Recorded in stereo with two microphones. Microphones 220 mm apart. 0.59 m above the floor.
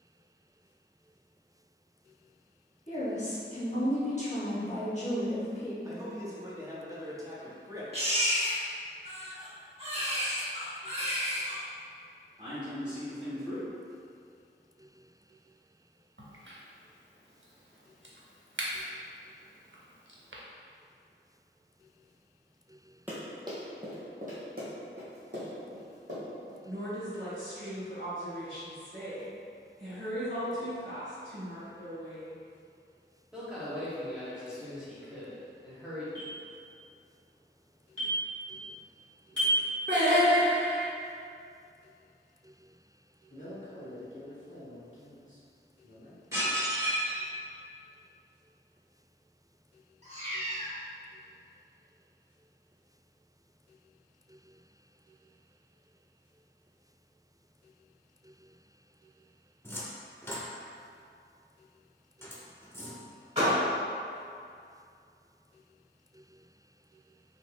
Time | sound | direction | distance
2.9 | a woman speaking | 35° left (ahead or behind) | 1.1 m
5.8 | a man speaking | 15° right (ahead or behind) | 0.7 m
7.9 | a baby crying | 30° right (ahead or behind) | 0.9 m
12.4 | a man speaking | 25° right (ahead or behind) | 1.5 m
16.2 | a crack | 65° right (ahead or behind) | 0.6 m
23.1 | running footsteps | 10° right (ahead or behind) | 1.1 m
26.6 | a woman speaking | 65° right (ahead or behind) | 2.0 m
33.3 | a man speaking | 5° right (ahead or behind) | 1.1 m
36.1 | a bell | 65° right (ahead or behind) | 1.7 m
39.9 | singing | 55° right (ahead or behind) | 0.8 m
43.3 | a man speaking | 65° left (ahead or behind) | 1.4 m
46.3 | dishes clattering | 15° right (ahead or behind) | 1.5 m
50.0 | a cat meowing | 35° right (ahead or behind) | 0.7 m
59.6 | a cupboard door | 10° left (ahead or behind) | 0.5 m
63.4 | a door slam | 30° right (ahead or behind) | 1.8 m